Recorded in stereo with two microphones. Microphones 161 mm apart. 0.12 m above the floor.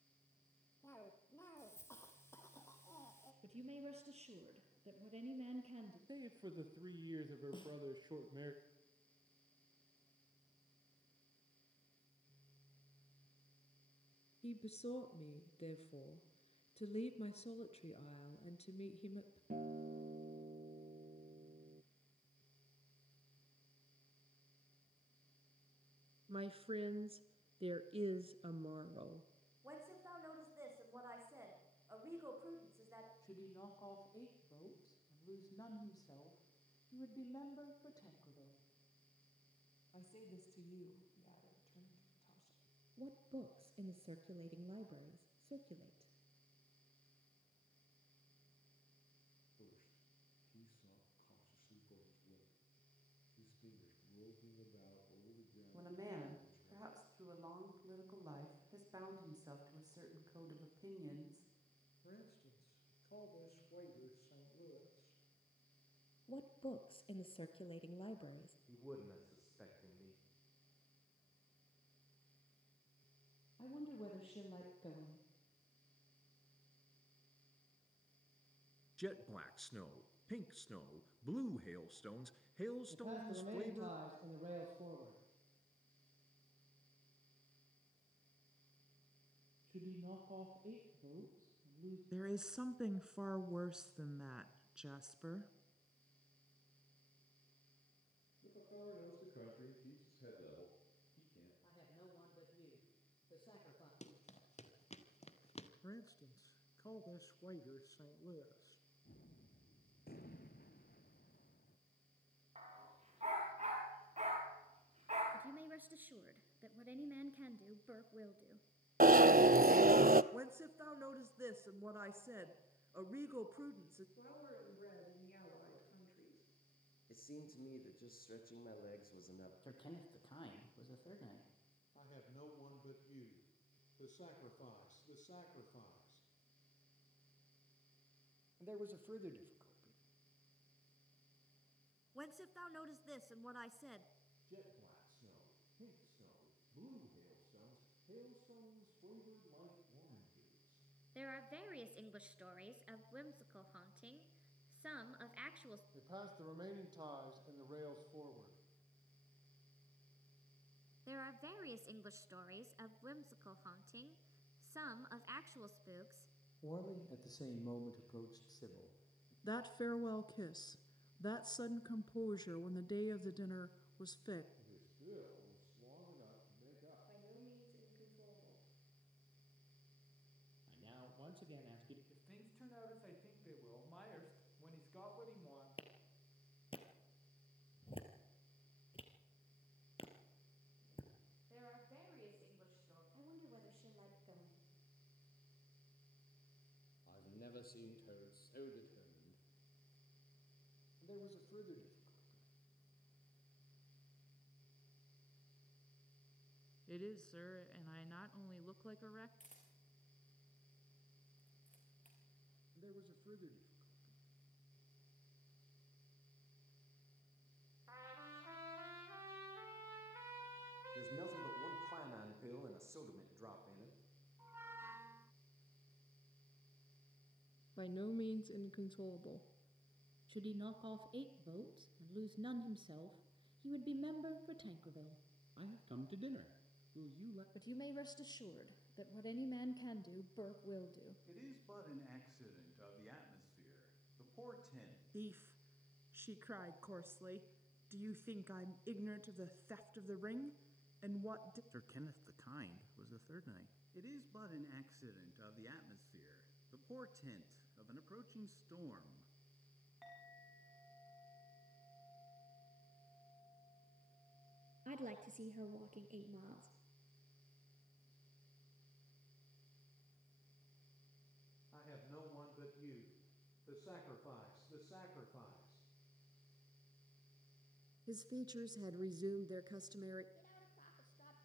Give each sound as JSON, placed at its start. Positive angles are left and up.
{"t": 0.8, "sound": "a cough", "side_deg": 15, "distance_m": 4.5}
{"t": 3.4, "sound": "a woman speaking", "side_deg": -40, "distance_m": 3.0}
{"t": 6.1, "sound": "a man speaking", "side_deg": -25, "distance_m": 3.0}
{"t": 7.5, "sound": "a snare drum", "side_deg": 30, "distance_m": 3.0}
{"t": 14.4, "sound": "a woman speaking", "side_deg": 40, "distance_m": 2.0}
{"t": 19.5, "sound": "a guitar", "side_deg": -55, "distance_m": 0.8}
{"t": 26.3, "sound": "a woman speaking", "side_deg": -35, "distance_m": 1.5}
{"t": 29.6, "sound": "a woman speaking", "side_deg": -15, "distance_m": 10.0}
{"t": 33.2, "sound": "a woman speaking", "side_deg": 25, "distance_m": 6.5}
{"t": 39.9, "sound": "a woman speaking", "side_deg": 45, "distance_m": 9.0}
{"t": 43.0, "sound": "a woman speaking", "side_deg": -35, "distance_m": 1.9}
{"t": 49.6, "sound": "a man speaking", "side_deg": 60, "distance_m": 7.0}
{"t": 55.7, "sound": "a woman speaking", "side_deg": -25, "distance_m": 8.5}
{"t": 62.0, "sound": "a man speaking", "side_deg": 80, "distance_m": 7.0}
{"t": 66.3, "sound": "a woman speaking", "side_deg": 35, "distance_m": 2.5}
{"t": 68.7, "sound": "a man speaking", "side_deg": 0, "distance_m": 6.0}
{"t": 73.6, "sound": "a woman speaking", "side_deg": 35, "distance_m": 4.5}
{"t": 79.0, "sound": "a man speaking", "side_deg": 0, "distance_m": 1.6}
{"t": 82.9, "sound": "a man speaking", "side_deg": -45, "distance_m": 4.5}
{"t": 89.7, "sound": "a woman speaking", "side_deg": -55, "distance_m": 4.5}
{"t": 92.1, "sound": "a woman speaking", "side_deg": -5, "distance_m": 1.1}
{"t": 98.4, "sound": "a man speaking", "side_deg": 80, "distance_m": 7.5}
{"t": 101.6, "sound": "a man speaking", "side_deg": 30, "distance_m": 6.0}
{"t": 104.0, "sound": "running footsteps", "side_deg": 45, "distance_m": 3.5}
{"t": 105.8, "sound": "a man speaking", "side_deg": 20, "distance_m": 1.5}
{"t": 109.0, "sound": "a gunshot", "side_deg": 75, "distance_m": 1.7}
{"t": 112.5, "sound": "a dog barking", "side_deg": -45, "distance_m": 8.0}
{"t": 115.3, "sound": "a woman speaking", "side_deg": -10, "distance_m": 2.0}
{"t": 119.0, "sound": "a zipper", "side_deg": -60, "distance_m": 0.6}
{"t": 120.3, "sound": "a woman speaking", "side_deg": -15, "distance_m": 2.0}
{"t": 124.2, "sound": "a woman speaking", "side_deg": 80, "distance_m": 10.0}
{"t": 127.1, "sound": "a man speaking", "side_deg": 65, "distance_m": 5.0}
{"t": 129.6, "sound": "a man speaking", "side_deg": 30, "distance_m": 5.5}
{"t": 131.9, "sound": "a man speaking", "side_deg": 50, "distance_m": 6.0}
{"t": 138.6, "sound": "a man speaking", "side_deg": -10, "distance_m": 3.5}
{"t": 142.2, "sound": "a woman speaking", "side_deg": 0, "distance_m": 1.1}
{"t": 144.5, "sound": "a man speaking", "side_deg": -60, "distance_m": 6.0}
{"t": 151.2, "sound": "a woman speaking", "side_deg": -5, "distance_m": 2.0}
{"t": 155.9, "sound": "a man speaking", "side_deg": -25, "distance_m": 5.0}
{"t": 161.1, "sound": "a woman speaking", "side_deg": -20, "distance_m": 1.1}
{"t": 166.6, "sound": "a man speaking", "side_deg": 25, "distance_m": 4.0}
{"t": 169.4, "sound": "a woman speaking", "side_deg": 25, "distance_m": 1.2}
{"t": 174.6, "sound": "a man speaking", "side_deg": -55, "distance_m": 4.0}
{"t": 177.1, "sound": "a woman speaking", "side_deg": -70, "distance_m": 9.5}
{"t": 180.7, "sound": "a man speaking", "side_deg": -30, "distance_m": 3.5}
{"t": 182.1, "sound": "a man speaking", "side_deg": 0, "distance_m": 10.0}
{"t": 185.8, "sound": "a clap", "side_deg": 35, "distance_m": 2.0}
{"t": 191.5, "sound": "a woman speaking", "side_deg": -15, "distance_m": 9.0}
{"t": 193.1, "sound": "a woman speaking", "side_deg": -40, "distance_m": 8.5}
{"t": 197.1, "sound": "a man speaking", "side_deg": 70, "distance_m": 4.0}
{"t": 201.0, "sound": "a man speaking", "side_deg": 40, "distance_m": 5.5}
{"t": 206.9, "sound": "a woman speaking", "side_deg": 5, "distance_m": 1.1}
{"t": 209.4, "sound": "a camera shutter", "side_deg": 50, "distance_m": 5.5}
{"t": 212.8, "sound": "a man speaking", "side_deg": -30, "distance_m": 1.9}
{"t": 217.9, "sound": "a trumpet", "side_deg": -20, "distance_m": 7.0}
{"t": 220.9, "sound": "a man speaking", "side_deg": -15, "distance_m": 6.5}
{"t": 224.4, "sound": "a squeak", "side_deg": -15, "distance_m": 0.8}
{"t": 227.8, "sound": "a woman speaking", "side_deg": 30, "distance_m": 1.2}
{"t": 230.3, "sound": "a woman speaking", "side_deg": -30, "distance_m": 2.0}
{"t": 235.6, "sound": "a man speaking", "side_deg": -40, "distance_m": 1.7}
{"t": 237.6, "sound": "a woman speaking", "side_deg": 25, "distance_m": 2.0}
{"t": 241.3, "sound": "a man speaking", "side_deg": -5, "distance_m": 7.0}
{"t": 245.1, "sound": "a woman speaking", "side_deg": -15, "distance_m": 1.3}
{"t": 251.7, "sound": "a man speaking", "side_deg": -20, "distance_m": 1.1}
{"t": 253.9, "sound": "a man speaking", "side_deg": -20, "distance_m": 1.5}
{"t": 260.0, "sound": "a clink", "side_deg": 0, "distance_m": 7.5}
{"t": 264.9, "sound": "a woman speaking", "side_deg": -55, "distance_m": 2.0}
{"t": 271.7, "sound": "a man speaking", "side_deg": 5, "distance_m": 7.5}
{"t": 278.1, "sound": "a woman speaking", "side_deg": -25, "distance_m": 1.3}
{"t": 280.4, "sound": "a woman speaking", "side_deg": 55, "distance_m": 4.5}